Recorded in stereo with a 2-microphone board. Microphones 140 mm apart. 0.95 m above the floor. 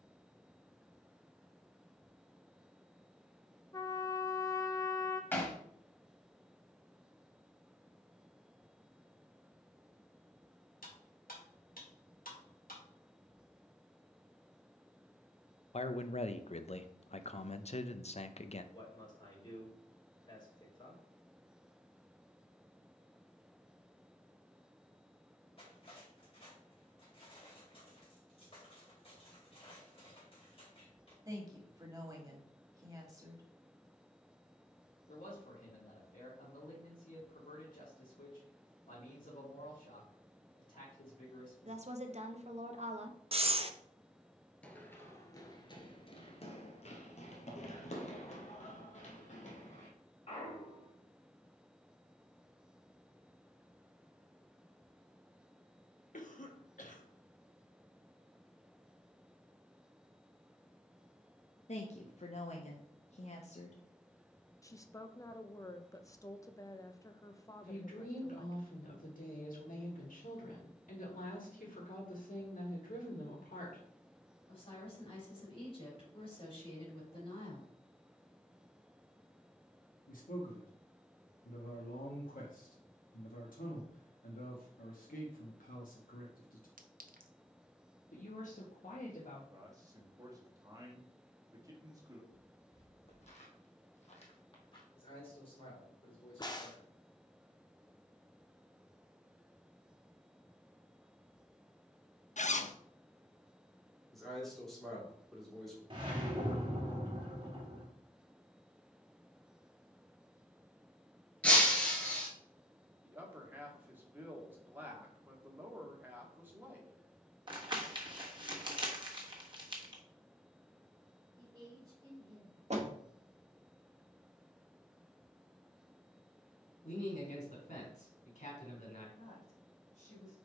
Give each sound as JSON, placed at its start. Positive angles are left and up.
{"t": 3.7, "sound": "a trumpet", "side_deg": 25, "distance_m": 0.5}
{"t": 5.3, "sound": "hammering", "side_deg": 15, "distance_m": 1.5}
{"t": 10.8, "sound": "cutlery clinking", "side_deg": 85, "distance_m": 1.8}
{"t": 15.7, "sound": "a man speaking", "side_deg": 50, "distance_m": 0.5}
{"t": 18.7, "sound": "a man speaking", "side_deg": 30, "distance_m": 3.0}
{"t": 25.6, "sound": "cutlery clinking", "side_deg": 40, "distance_m": 2.5}
{"t": 31.2, "sound": "a woman speaking", "side_deg": -25, "distance_m": 1.7}
{"t": 35.1, "sound": "a man speaking", "side_deg": 70, "distance_m": 1.9}
{"t": 41.6, "sound": "a woman speaking", "side_deg": -50, "distance_m": 0.8}
{"t": 43.3, "sound": "breathing", "side_deg": -45, "distance_m": 0.5}
{"t": 44.6, "sound": "running footsteps", "side_deg": 10, "distance_m": 1.1}
{"t": 50.3, "sound": "a clunk", "side_deg": 45, "distance_m": 2.5}
{"t": 56.1, "sound": "a cough", "side_deg": 65, "distance_m": 1.5}
{"t": 61.7, "sound": "a woman speaking", "side_deg": 50, "distance_m": 0.8}
{"t": 64.6, "sound": "a woman speaking", "side_deg": 25, "distance_m": 0.6}
{"t": 67.6, "sound": "a woman speaking", "side_deg": 75, "distance_m": 2.5}
{"t": 74.5, "sound": "a woman speaking", "side_deg": 40, "distance_m": 3.5}
{"t": 80.1, "sound": "a man speaking", "side_deg": 80, "distance_m": 1.2}
{"t": 86.8, "sound": "a clink", "side_deg": -80, "distance_m": 0.7}
{"t": 88.1, "sound": "a woman speaking", "side_deg": 65, "distance_m": 1.1}
{"t": 89.5, "sound": "a man speaking", "side_deg": -25, "distance_m": 1.8}
{"t": 92.3, "sound": "footsteps", "side_deg": 40, "distance_m": 3.0}
{"t": 95.0, "sound": "a man speaking", "side_deg": 40, "distance_m": 3.0}
{"t": 96.4, "sound": "a crack", "side_deg": 30, "distance_m": 0.8}
{"t": 102.4, "sound": "a zipper", "side_deg": 55, "distance_m": 0.5}
{"t": 104.1, "sound": "a man speaking", "side_deg": 5, "distance_m": 2.5}
{"t": 105.9, "sound": "a whoosh", "side_deg": -35, "distance_m": 1.7}
{"t": 111.4, "sound": "breaking glass", "side_deg": 10, "distance_m": 1.9}
{"t": 113.0, "sound": "a man speaking", "side_deg": -15, "distance_m": 1.6}
{"t": 117.5, "sound": "crumpling", "side_deg": -35, "distance_m": 1.3}
{"t": 121.4, "sound": "a woman speaking", "side_deg": -30, "distance_m": 3.0}
{"t": 122.7, "sound": "a door slam", "side_deg": -50, "distance_m": 1.1}
{"t": 126.8, "sound": "a man speaking", "side_deg": 60, "distance_m": 3.0}
{"t": 129.2, "sound": "a woman speaking", "side_deg": 50, "distance_m": 2.5}